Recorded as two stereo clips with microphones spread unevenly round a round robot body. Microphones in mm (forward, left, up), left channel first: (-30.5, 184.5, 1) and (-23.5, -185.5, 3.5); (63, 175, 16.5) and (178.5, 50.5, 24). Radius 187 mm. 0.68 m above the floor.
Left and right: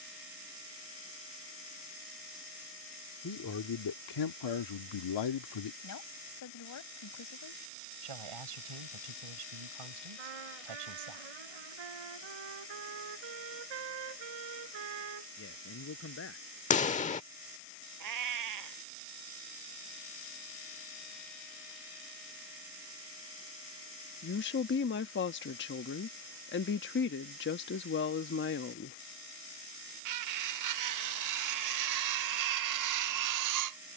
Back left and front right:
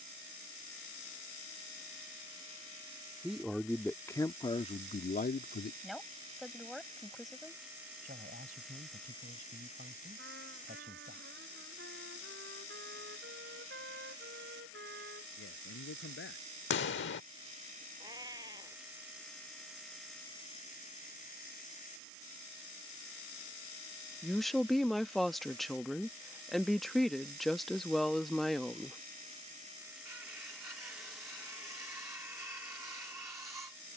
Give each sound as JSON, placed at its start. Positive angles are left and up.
{"t": 3.2, "sound": "a man speaking", "azimuth_deg": 40}
{"t": 5.8, "sound": "a woman speaking", "azimuth_deg": 45}
{"t": 8.0, "sound": "a woman speaking", "azimuth_deg": -110}
{"t": 10.2, "sound": "a trumpet", "azimuth_deg": -105}
{"t": 15.4, "sound": "a man speaking", "azimuth_deg": 145}
{"t": 16.7, "sound": "a pop", "azimuth_deg": 165}
{"t": 18.0, "sound": "a cat meowing", "azimuth_deg": -130}
{"t": 24.2, "sound": "a woman speaking", "azimuth_deg": 45}
{"t": 30.1, "sound": "cutlery clinking", "azimuth_deg": -130}